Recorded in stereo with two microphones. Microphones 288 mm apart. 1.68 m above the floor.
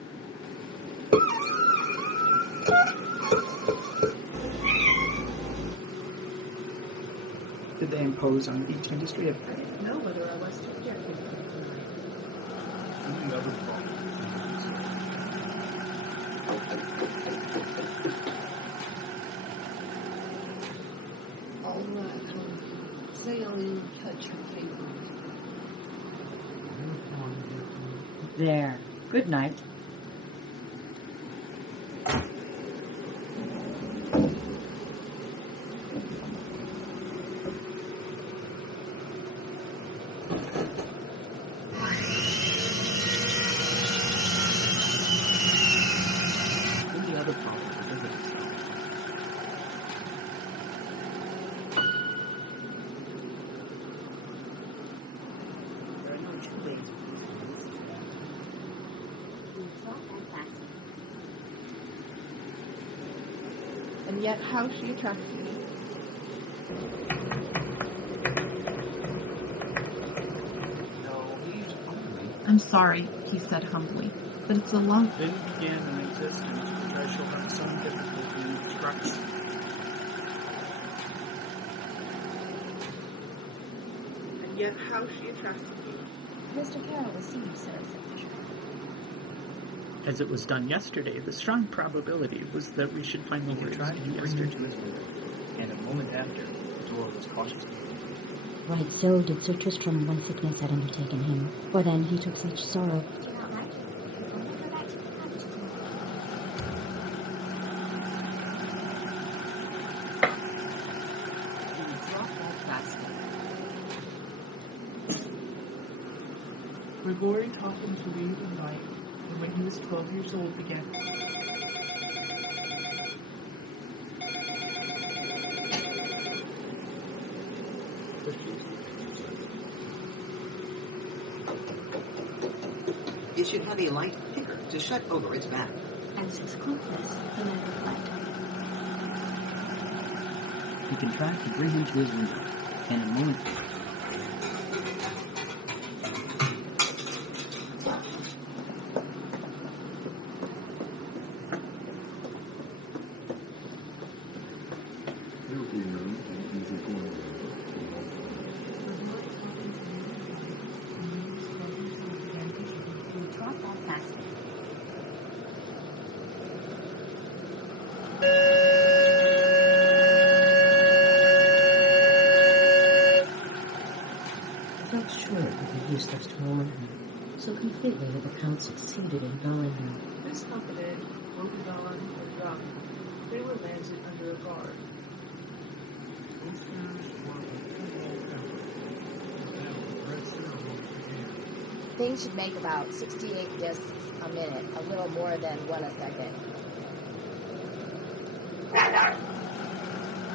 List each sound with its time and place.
1.1 s a scream: 60° right (ahead or behind), 3.5 m
4.3 s a cat meowing: 25° right (ahead or behind), 1.4 m
7.8 s a man speaking: 65° right (ahead or behind), 1.2 m
9.5 s a woman speaking: 65° right (ahead or behind), 1.3 m
13.1 s a man speaking: 55° right (ahead or behind), 1.3 m
16.5 s running footsteps: 50° right (ahead or behind), 4 m; by 18.4 s 40° right (ahead or behind), 4.5 m
21.6 s a woman speaking: 65° right (ahead or behind), 3 m
26.6 s a man speaking: 60° right (ahead or behind), 5.5 m
28.4 s a woman speaking: 25° right (ahead or behind), 1.1 m
32.0 s a gunshot: 55° right (ahead or behind), 2.5 m
33.4 s a sliding door: 10° left (ahead or behind), 0.7 m
40.2 s crumpling: 55° right (ahead or behind), 1.4 m
41.7 s sawing: 65° right (ahead or behind), 5 m
46.9 s a man speaking: 65° right (ahead or behind), 0.8 m
51.8 s a piano: 20° right (ahead or behind), 1.0 m
56.0 s a woman speaking: 75° right (ahead or behind), 2 m
59.5 s a woman speaking: 65° right (ahead or behind), 5 m
64.1 s a woman speaking: 15° right (ahead or behind), 0.5 m
66.7 s typing on a keyboard: 5° left (ahead or behind), 0.6 m
71.0 s a man speaking: 70° right (ahead or behind), 3.5 m
72.5 s a woman speaking: 65° left (ahead or behind), 0.5 m
75.2 s a man speaking: 50° right (ahead or behind), 1.2 m
79.0 s a snare drum: 65° right (ahead or behind), 3.5 m
84.4 s a woman speaking: 40° left (ahead or behind), 0.8 m
86.5 s a woman speaking: 35° right (ahead or behind), 1.3 m
90.0 s a man speaking: 50° right (ahead or behind), 0.5 m
93.5 s a man speaking: 50° right (ahead or behind), 1.7 m
98.7 s a woman speaking: 20° right (ahead or behind), 0.6 m
103.1 s a woman speaking: 55° right (ahead or behind), 4 m
106.6 s a thud: 10° right (ahead or behind), 1.5 m
110.2 s a gunshot: 5° right (ahead or behind), 0.8 m
111.8 s a woman speaking: 65° right (ahead or behind), 0.9 m
115.1 s a snare drum: 55° right (ahead or behind), 3 m
117.0 s a woman speaking: 55° right (ahead or behind), 3.5 m
120.9 s a ringtone: 35° right (ahead or behind), 2.5 m
125.7 s crushing: 30° right (ahead or behind), 1.3 m
128.2 s a man speaking: 40° right (ahead or behind), 2.5 m
131.5 s running footsteps: 50° right (ahead or behind), 5 m; by 133.2 s 30° right (ahead or behind), 3 m
133.3 s a man speaking: 80° right, 1.7 m
136.2 s a woman speaking: 45° right (ahead or behind), 2.5 m
140.9 s a man speaking: 65° left (ahead or behind), 0.6 m
143.4 s footsteps: 60° right (ahead or behind), 4 m; by 148.3 s 50° right (ahead or behind), 6 m
148.6 s running footsteps: 45° right (ahead or behind), 2.5 m
155.5 s a man speaking: 10° left (ahead or behind), 0.7 m
158.8 s a woman speaking: 55° right (ahead or behind), 4.5 m
163.1 s a woman speaking: 65° right (ahead or behind), 4.5 m
168.2 s a violin: 50° left (ahead or behind), 1.2 m
174.8 s a woman speaking: 40° right (ahead or behind), 3 m
180.2 s a woman speaking: 70° right (ahead or behind), 2.5 m
186.4 s a man speaking: 85° right, 2.5 m
191.9 s a woman speaking: 15° right (ahead or behind), 0.8 m
198.7 s a dog barking: 30° right (ahead or behind), 1.5 m